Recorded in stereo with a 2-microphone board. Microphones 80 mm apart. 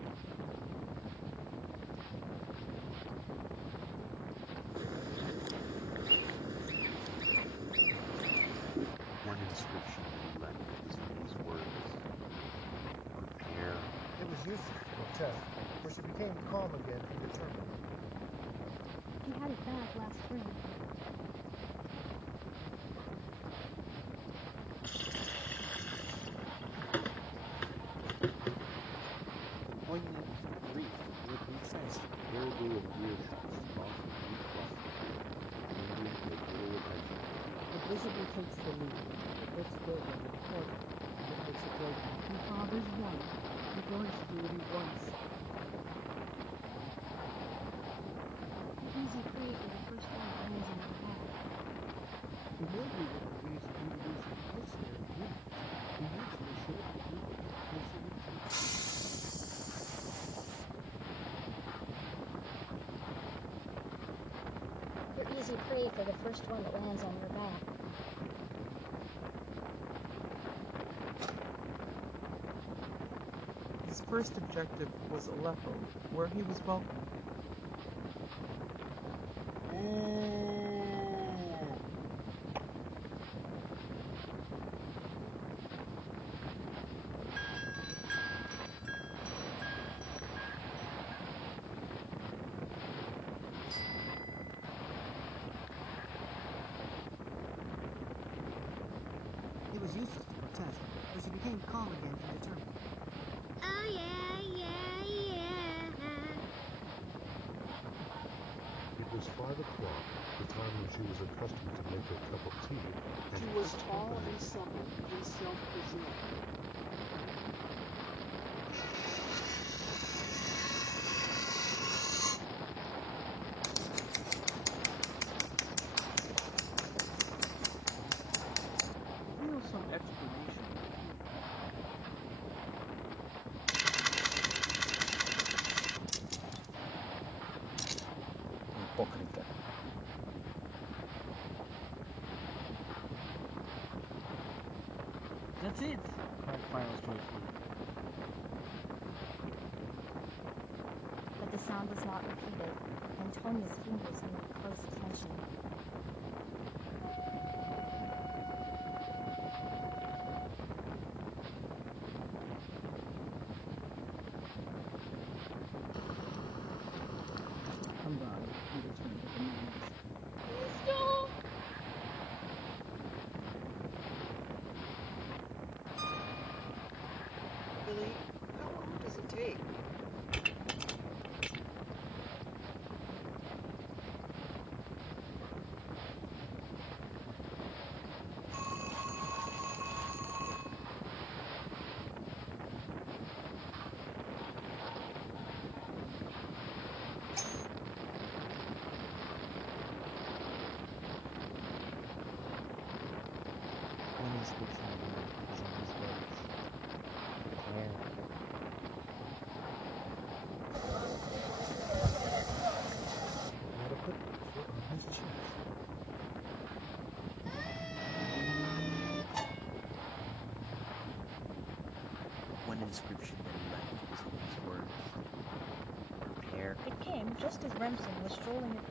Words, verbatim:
One inscription left is these words: prepare. It was useless to protest, for she became calm again and determined. He had it back last spring. The poignant grief made no sense. Caribou and deer shots fall from each cluster, and the Indian paid little attention. The visible takes the lead. It looks good when reported, and it makes a great one. Your father's right. You're going to do what he wants. The easy prey for the first white man's in our pack. He may be within reason introducing isolated units. He naturally should, but we will pay closer attention. You're easy prey for the first one that lands on your back. His first objective was Aleppo, where he was welcomed. Ooh. It was useless to protest, but she became calm again and determined. Oh yeah, yeah, yeah. It was five o'clock, the time when she was accustomed to make her cup of tea. And she was tall company. and supple and self-possessed. Feel some explanation is needed. Hipócrita. That's it, cried Files joyfully. But the sound was not repeated, and Tomia's fingers needed close attention. Arrived, he returned with the manners. Stop! Billy, how long does it take? One inscription left is in these words: prepare. It lit up the picture on his chest. One inscription that he left was in these words: prepare. It came just as Remsen was strolling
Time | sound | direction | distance
4.8 | a bird | 55° right (ahead or behind) | ?
9.2 | a man speaking | 10° right (ahead or behind) | ?
14.2 | a man speaking | 45° left (ahead or behind) | ?
19.2 | a woman speaking | 15° right (ahead or behind) | ?
24.8 | a running tap | 25° left (ahead or behind) | ?
29.7 | a man speaking | 60° right (ahead or behind) | ?
32.3 | a man speaking | 70° right (ahead or behind) | ?
37.7 | a man speaking | 50° right (ahead or behind) | ?
42.3 | a woman speaking | 45° right (ahead or behind) | ?
48.8 | a woman speaking | 75° right (ahead or behind) | ?
52.6 | a man speaking | 5° left (ahead or behind) | ?
58.5 | a hiss | 65° left (ahead or behind) | ?
65.2 | a woman speaking | 65° left (ahead or behind) | ?
71.2 | a drawer | 65° right (ahead or behind) | ?
73.8 | a woman speaking | 35° right (ahead or behind) | ?
79.7 | a shout | 30° right (ahead or behind) | ?
82.5 | a clap | 30° right (ahead or behind) | ?
87.3 | a doorbell | 15° right (ahead or behind) | ?
93.7 | a bicycle bell | 85° right | ?
99.7 | a man speaking | 45° right (ahead or behind) | ?
103.6 | singing | centre (ahead or behind) | ?
109.0 | a man speaking | 70° left (ahead or behind) | ?
113.4 | a woman speaking | 60° left (ahead or behind) | ?
118.7 | cutlery clinking | 50° left (ahead or behind) | ?
123.6 | scissors | 45° left (ahead or behind) | ?
129.2 | a man speaking | 60° left (ahead or behind) | ?
133.7 | a camera shutter | centre (ahead or behind) | ?
136.1 | keys jangling | centre (ahead or behind) | ?
138.7 | a man speaking | 5° right (ahead or behind) | ?
145.6 | a man speaking | 10° left (ahead or behind) | ?
151.4 | a woman speaking | 25° left (ahead or behind) | ?
157.0 | a flute | 70° left (ahead or behind) | ?
165.9 | boiling | 85° left | ?
168.0 | a woman speaking | 50° right (ahead or behind) | ?
170.5 | crying | 10° left (ahead or behind) | ?
176.0 | a piano | 40° right (ahead or behind) | ?
177.9 | a woman speaking | 10° left (ahead or behind) | ?
180.3 | a pop | 15° right (ahead or behind) | ?
188.5 | a phone ringing | 30° right (ahead or behind) | ?
197.4 | cutlery clinking | 40° right (ahead or behind) | ?
204.2 | a man speaking | 50° right (ahead or behind) | ?
210.7 | frying | 70° right (ahead or behind) | ?
213.6 | a man speaking | 30° left (ahead or behind) | ?
217.5 | a siren | 10° left (ahead or behind) | ?
219.3 | a bell | 5° left (ahead or behind) | ?
222.6 | a man speaking | 5° left (ahead or behind) | ?
226.8 | a woman speaking | centre (ahead or behind) | ?